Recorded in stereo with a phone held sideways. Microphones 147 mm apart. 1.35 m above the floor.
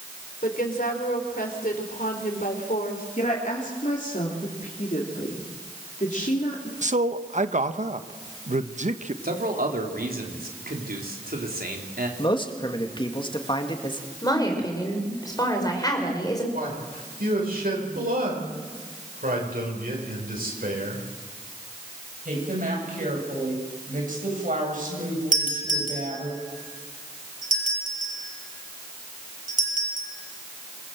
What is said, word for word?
But Gonzalo pressed it upon him by force. Yet I asked myself repeatedly, did she not? So I got up. Ridiculous. Several other reasons conduce to the same end. Most primitive peoples defined it as... My opinion, as far as I have any, isn't... Why, you have shed blood, cried Donia in despair. Take them out carefully, mix the flour smoothly into a batter.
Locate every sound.
0.4 s a woman speaking: 75° left (ahead or behind), 4 m
3.2 s a woman speaking: 60° left (ahead or behind), 3.5 m
6.8 s a man speaking: 55° right (ahead or behind), 1.1 m
9.2 s a man speaking: 90° right, 3.5 m
12.2 s a man speaking: 35° left (ahead or behind), 2.5 m
14.2 s a woman speaking: 25° left (ahead or behind), 5 m
16.5 s a man speaking: 80° right, 5 m
22.2 s a woman speaking: 65° right (ahead or behind), 8.5 m
25.3 s a doorbell: 65° right (ahead or behind), 5.5 m